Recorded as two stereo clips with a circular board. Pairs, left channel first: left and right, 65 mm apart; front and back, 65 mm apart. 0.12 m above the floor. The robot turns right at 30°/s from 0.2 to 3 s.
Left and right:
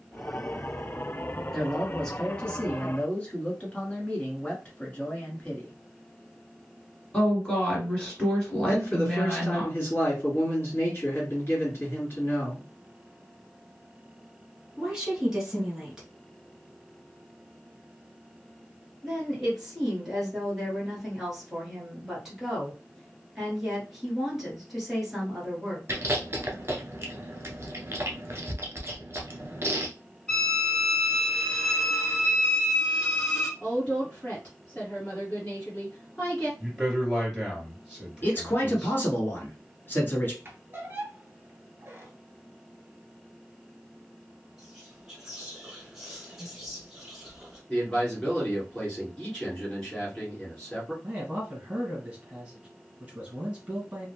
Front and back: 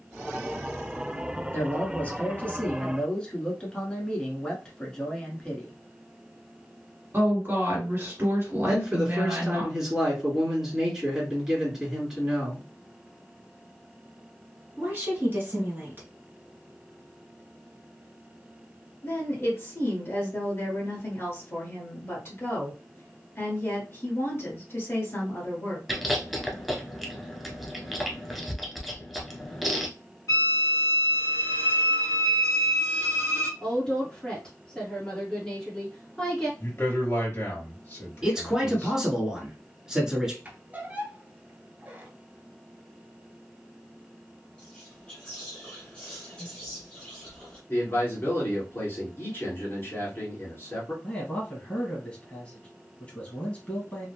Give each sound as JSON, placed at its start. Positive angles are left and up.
{"t": 1.5, "sound": "a man speaking", "azimuth_deg": 10, "distance_m": 1.1}
{"t": 7.1, "sound": "a woman speaking", "azimuth_deg": 160, "distance_m": 1.8}
{"t": 8.7, "sound": "a man speaking", "azimuth_deg": 105, "distance_m": 2.0}
{"t": 14.8, "sound": "a woman speaking", "azimuth_deg": -165, "distance_m": 1.8}
{"t": 19.0, "sound": "a woman speaking", "azimuth_deg": -5, "distance_m": 1.7}
{"t": 25.9, "sound": "chewing", "azimuth_deg": -90, "distance_m": 0.9}
{"t": 30.3, "sound": "a violin", "azimuth_deg": 0, "distance_m": 2.0}
{"t": 33.6, "sound": "a woman speaking", "azimuth_deg": 55, "distance_m": 1.5}
{"t": 36.6, "sound": "a man speaking", "azimuth_deg": -10, "distance_m": 2.0}
{"t": 38.2, "sound": "a man speaking", "azimuth_deg": 105, "distance_m": 1.3}
{"t": 40.5, "sound": "a squeak", "azimuth_deg": -130, "distance_m": 0.8}
{"t": 44.6, "sound": "whispering", "azimuth_deg": -20, "distance_m": 1.1}
{"t": 47.7, "sound": "a man speaking", "azimuth_deg": 15, "distance_m": 1.8}
{"t": 51.0, "sound": "a man speaking", "azimuth_deg": -45, "distance_m": 1.6}